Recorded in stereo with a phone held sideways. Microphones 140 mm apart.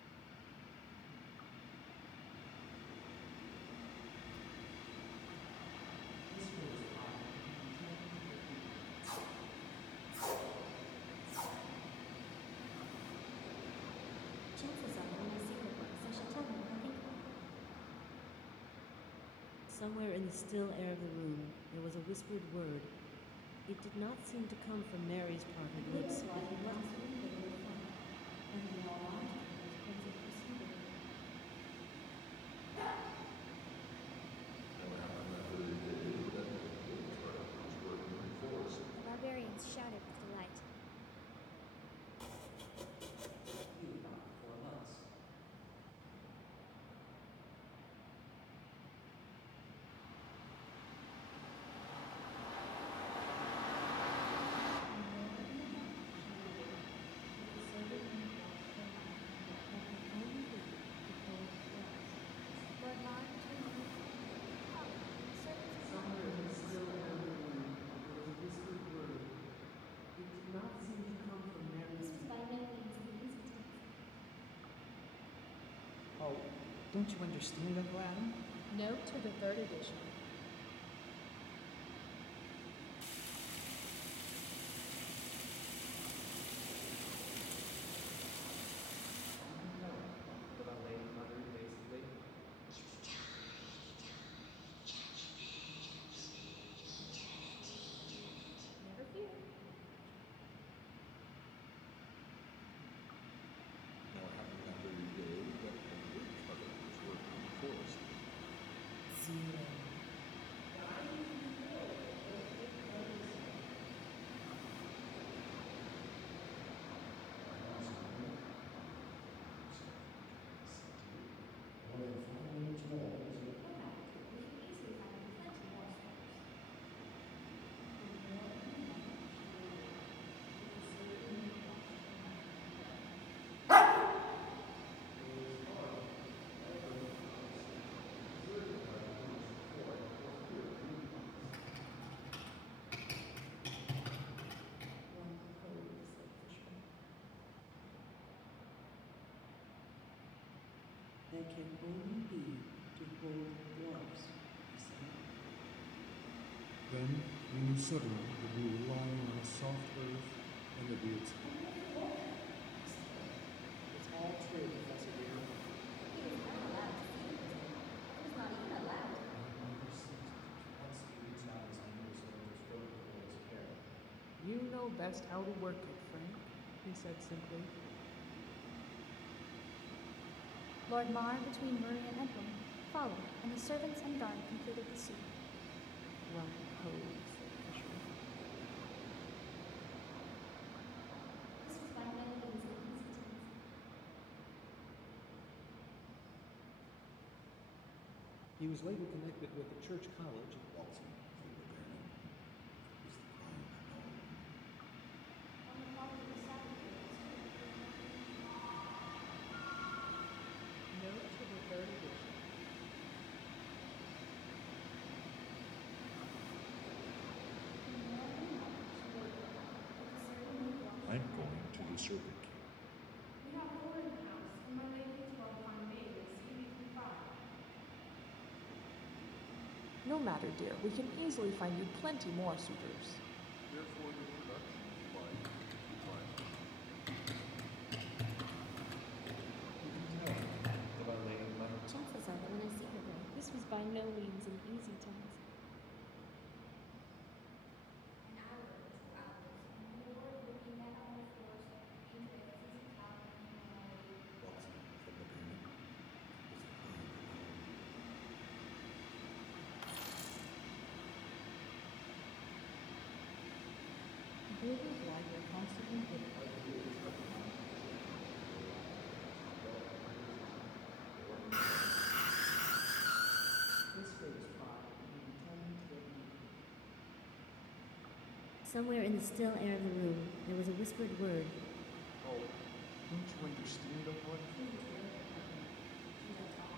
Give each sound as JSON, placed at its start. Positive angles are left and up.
{"t": 4.2, "sound": "a child speaking", "side_deg": 55, "distance_m": 1.4}
{"t": 6.3, "sound": "a woman speaking", "side_deg": 65, "distance_m": 6.0}
{"t": 9.0, "sound": "tape being pulled", "side_deg": 30, "distance_m": 2.0}
{"t": 14.6, "sound": "a woman speaking", "side_deg": 45, "distance_m": 2.5}
{"t": 19.7, "sound": "a woman speaking", "side_deg": 55, "distance_m": 0.6}
{"t": 25.8, "sound": "a woman speaking", "side_deg": 45, "distance_m": 3.0}
{"t": 32.7, "sound": "a dog barking", "side_deg": 70, "distance_m": 6.5}
{"t": 34.8, "sound": "a man speaking", "side_deg": 55, "distance_m": 3.5}
{"t": 39.0, "sound": "a woman speaking", "side_deg": 70, "distance_m": 0.5}
{"t": 42.2, "sound": "chopping", "side_deg": 5, "distance_m": 1.2}
{"t": 43.8, "sound": "a man speaking", "side_deg": 65, "distance_m": 2.5}
{"t": 49.9, "sound": "a bird", "side_deg": 35, "distance_m": 2.5}
{"t": 54.9, "sound": "a woman speaking", "side_deg": 55, "distance_m": 2.5}
{"t": 59.7, "sound": "a woman speaking", "side_deg": 40, "distance_m": 1.3}
{"t": 62.8, "sound": "a woman speaking", "side_deg": -20, "distance_m": 1.2}
{"t": 65.8, "sound": "a woman speaking", "side_deg": 15, "distance_m": 1.9}
{"t": 72.0, "sound": "a woman speaking", "side_deg": -45, "distance_m": 3.0}
{"t": 76.2, "sound": "a man speaking", "side_deg": 45, "distance_m": 1.0}
{"t": 78.7, "sound": "a woman speaking", "side_deg": 35, "distance_m": 0.8}
{"t": 83.0, "sound": "frying", "side_deg": 55, "distance_m": 2.0}
{"t": 89.5, "sound": "a man speaking", "side_deg": -10, "distance_m": 1.6}
{"t": 92.7, "sound": "whispering", "side_deg": 60, "distance_m": 6.0}
{"t": 98.8, "sound": "a woman speaking", "side_deg": -30, "distance_m": 1.5}
{"t": 104.1, "sound": "a man speaking", "side_deg": 50, "distance_m": 1.1}
{"t": 109.1, "sound": "a woman speaking", "side_deg": -60, "distance_m": 1.1}
{"t": 110.6, "sound": "a woman speaking", "side_deg": 75, "distance_m": 6.0}
{"t": 117.4, "sound": "a man speaking", "side_deg": 70, "distance_m": 6.0}
{"t": 123.6, "sound": "a woman speaking", "side_deg": 80, "distance_m": 6.5}
{"t": 128.0, "sound": "a woman speaking", "side_deg": 40, "distance_m": 4.5}
{"t": 133.7, "sound": "a dog barking", "side_deg": -25, "distance_m": 1.2}
{"t": 135.2, "sound": "a man speaking", "side_deg": 85, "distance_m": 3.5}
{"t": 141.4, "sound": "typing on a keyboard", "side_deg": 15, "distance_m": 3.5}
{"t": 145.1, "sound": "a woman speaking", "side_deg": -30, "distance_m": 2.5}
{"t": 151.3, "sound": "a woman speaking", "side_deg": -65, "distance_m": 2.5}
{"t": 156.9, "sound": "a man speaking", "side_deg": -60, "distance_m": 0.8}
{"t": 161.4, "sound": "a woman speaking", "side_deg": 80, "distance_m": 6.5}
{"t": 163.9, "sound": "a man speaking", "side_deg": -85, "distance_m": 2.0}
{"t": 166.1, "sound": "a woman speaking", "side_deg": 25, "distance_m": 5.0}
{"t": 169.3, "sound": "a man speaking", "side_deg": -10, "distance_m": 2.0}
{"t": 170.8, "sound": "a man speaking", "side_deg": 85, "distance_m": 4.0}
{"t": 174.4, "sound": "a woman speaking", "side_deg": 25, "distance_m": 0.7}
{"t": 180.9, "sound": "a woman speaking", "side_deg": 20, "distance_m": 0.7}
{"t": 186.3, "sound": "a woman speaking", "side_deg": 10, "distance_m": 0.7}
{"t": 191.6, "sound": "a woman speaking", "side_deg": 65, "distance_m": 6.5}
{"t": 198.6, "sound": "a man speaking", "side_deg": 50, "distance_m": 0.6}
{"t": 200.7, "sound": "a man speaking", "side_deg": 80, "distance_m": 2.0}
{"t": 205.7, "sound": "a woman speaking", "side_deg": 10, "distance_m": 4.5}
{"t": 208.4, "sound": "a ringtone", "side_deg": 40, "distance_m": 6.0}
{"t": 210.9, "sound": "a woman speaking", "side_deg": 15, "distance_m": 0.8}
{"t": 217.9, "sound": "a woman speaking", "side_deg": 65, "distance_m": 3.0}
{"t": 221.1, "sound": "a man speaking", "side_deg": -80, "distance_m": 0.7}
{"t": 223.4, "sound": "a woman speaking", "side_deg": 75, "distance_m": 5.5}
{"t": 230.1, "sound": "a woman speaking", "side_deg": -30, "distance_m": 0.5}
{"t": 233.7, "sound": "a man speaking", "side_deg": 40, "distance_m": 1.6}
{"t": 235.3, "sound": "typing on a keyboard", "side_deg": -25, "distance_m": 2.0}
{"t": 239.8, "sound": "a man speaking", "side_deg": -75, "distance_m": 1.5}
{"t": 241.9, "sound": "a woman speaking", "side_deg": -30, "distance_m": 1.3}
{"t": 243.3, "sound": "a woman speaking", "side_deg": -50, "distance_m": 0.8}
{"t": 248.2, "sound": "a woman speaking", "side_deg": 80, "distance_m": 6.5}
{"t": 254.4, "sound": "a man speaking", "side_deg": 50, "distance_m": 3.0}
{"t": 259.8, "sound": "a dropped coin", "side_deg": -45, "distance_m": 1.4}
{"t": 264.5, "sound": "a woman speaking", "side_deg": 60, "distance_m": 1.2}
{"t": 266.3, "sound": "a man speaking", "side_deg": -5, "distance_m": 5.0}
{"t": 271.5, "sound": "a scream", "side_deg": 60, "distance_m": 1.7}
{"t": 273.9, "sound": "a woman speaking", "side_deg": 30, "distance_m": 1.6}
{"t": 278.6, "sound": "a woman speaking", "side_deg": 60, "distance_m": 0.5}
{"t": 282.2, "sound": "a man speaking", "side_deg": 30, "distance_m": 1.2}
{"t": 284.5, "sound": "a woman speaking", "side_deg": 65, "distance_m": 5.0}